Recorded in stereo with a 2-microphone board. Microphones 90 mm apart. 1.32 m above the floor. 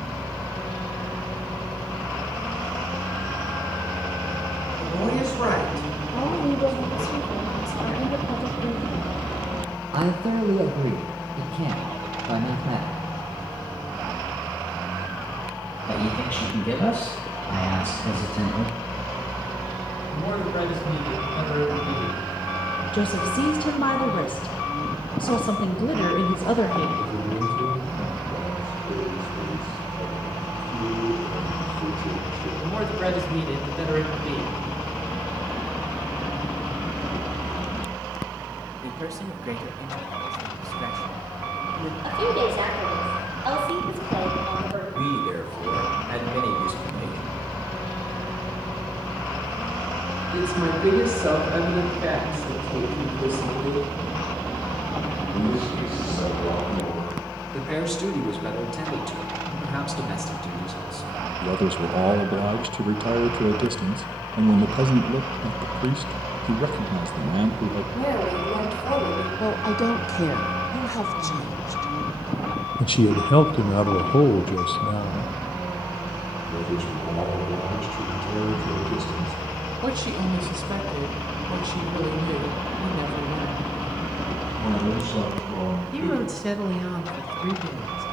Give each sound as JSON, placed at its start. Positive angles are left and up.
{"t": 4.8, "sound": "a man speaking", "side_deg": 50, "distance_m": 7.0}
{"t": 6.1, "sound": "a woman speaking", "side_deg": 45, "distance_m": 2.5}
{"t": 9.9, "sound": "a man speaking", "side_deg": -80, "distance_m": 1.1}
{"t": 15.9, "sound": "a man speaking", "side_deg": 25, "distance_m": 2.0}
{"t": 20.1, "sound": "a man speaking", "side_deg": 70, "distance_m": 9.5}
{"t": 22.9, "sound": "a woman speaking", "side_deg": 65, "distance_m": 1.2}
{"t": 27.0, "sound": "a man speaking", "side_deg": -60, "distance_m": 3.0}
{"t": 32.6, "sound": "a man speaking", "side_deg": 0, "distance_m": 3.5}
{"t": 38.8, "sound": "a man speaking", "side_deg": -40, "distance_m": 1.3}
{"t": 42.0, "sound": "a woman speaking", "side_deg": -70, "distance_m": 4.5}
{"t": 45.0, "sound": "a man speaking", "side_deg": -20, "distance_m": 3.5}
{"t": 50.3, "sound": "a woman speaking", "side_deg": -20, "distance_m": 6.0}
{"t": 55.3, "sound": "a man speaking", "side_deg": 90, "distance_m": 5.5}
{"t": 57.5, "sound": "a man speaking", "side_deg": 5, "distance_m": 2.5}
{"t": 61.4, "sound": "a man speaking", "side_deg": -70, "distance_m": 0.9}
{"t": 67.9, "sound": "a woman speaking", "side_deg": 85, "distance_m": 3.0}
{"t": 69.4, "sound": "a woman speaking", "side_deg": 40, "distance_m": 0.7}
{"t": 72.8, "sound": "a man speaking", "side_deg": 70, "distance_m": 0.7}
{"t": 76.5, "sound": "a man speaking", "side_deg": 5, "distance_m": 8.5}
{"t": 79.8, "sound": "a woman speaking", "side_deg": -55, "distance_m": 1.8}
{"t": 84.6, "sound": "a man speaking", "side_deg": 35, "distance_m": 7.0}
{"t": 85.9, "sound": "a woman speaking", "side_deg": 5, "distance_m": 1.7}